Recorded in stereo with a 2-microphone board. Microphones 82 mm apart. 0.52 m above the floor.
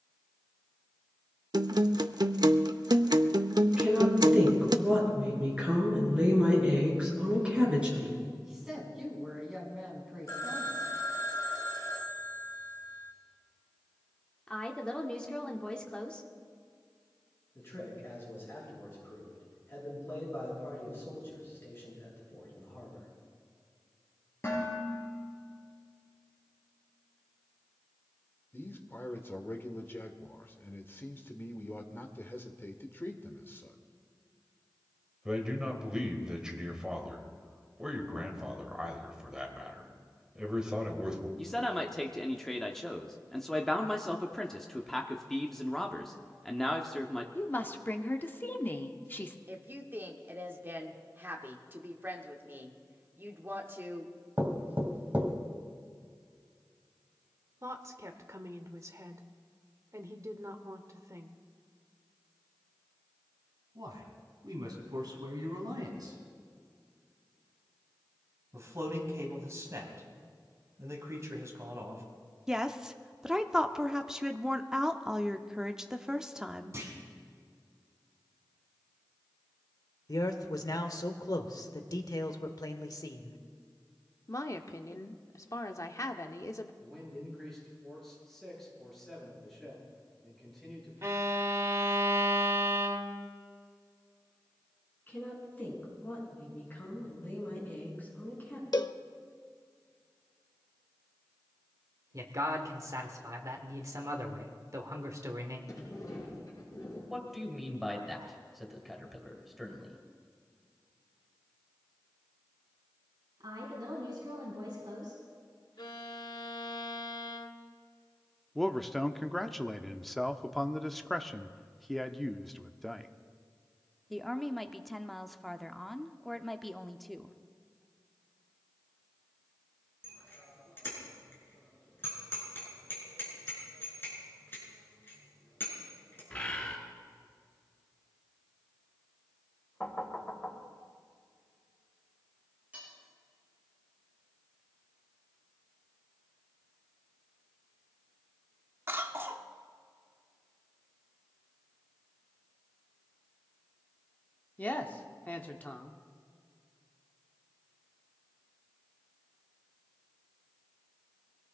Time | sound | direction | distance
1.5 | a guitar | 65° right (ahead or behind) | 0.5 m
3.8 | a woman speaking | 15° right (ahead or behind) | 6.5 m
8.4 | a woman speaking | 5° right (ahead or behind) | 5 m
10.3 | a phone ringing | 45° left (ahead or behind) | 2 m
14.5 | a woman speaking | 10° left (ahead or behind) | 1.6 m
17.6 | a man speaking | 30° left (ahead or behind) | 8.5 m
24.4 | dishes clattering | 35° left (ahead or behind) | 6.5 m
28.5 | a man speaking | 30° left (ahead or behind) | 1.4 m
35.2 | a man speaking | 10° right (ahead or behind) | 2.5 m
41.4 | a man speaking | 5° left (ahead or behind) | 0.9 m
47.4 | a woman speaking | 25° left (ahead or behind) | 1.0 m
49.5 | a woman speaking | 30° right (ahead or behind) | 1.5 m
54.4 | knocking | 25° right (ahead or behind) | 2.5 m
57.6 | a woman speaking | 40° right (ahead or behind) | 1.2 m
63.8 | a man speaking | 60° right (ahead or behind) | 3.5 m
68.5 | a man speaking | 40° right (ahead or behind) | 3.5 m
72.5 | a woman speaking | 10° right (ahead or behind) | 0.7 m
76.7 | a clunk | 40° right (ahead or behind) | 4 m
80.1 | a man speaking | 55° left (ahead or behind) | 1.3 m
84.3 | a woman speaking | 45° left (ahead or behind) | 0.9 m
86.8 | a man speaking | 5° left (ahead or behind) | 8.5 m
91.0 | a violin | 40° right (ahead or behind) | 0.8 m
95.1 | a woman speaking | 25° left (ahead or behind) | 6 m
98.7 | a cowbell | 60° left (ahead or behind) | 0.6 m
102.1 | a man speaking | 45° right (ahead or behind) | 1.9 m
105.7 | a sliding door | 55° left (ahead or behind) | 7 m
107.1 | a man speaking | centre (ahead or behind) | 2.5 m
113.4 | a woman speaking | 70° right (ahead or behind) | 4.5 m
115.8 | a violin | 70° left (ahead or behind) | 1.0 m
118.5 | a man speaking | centre (ahead or behind) | 0.6 m
124.1 | a woman speaking | centre (ahead or behind) | 0.7 m
130.0 | a bicycle bell | 30° left (ahead or behind) | 5 m
136.3 | a bird | 25° left (ahead or behind) | 3 m
139.8 | knocking | 20° left (ahead or behind) | 2.5 m
142.7 | cutlery clinking | 20° right (ahead or behind) | 8 m
148.9 | a cough | 30° right (ahead or behind) | 1.0 m
154.6 | a man speaking | 20° left (ahead or behind) | 0.9 m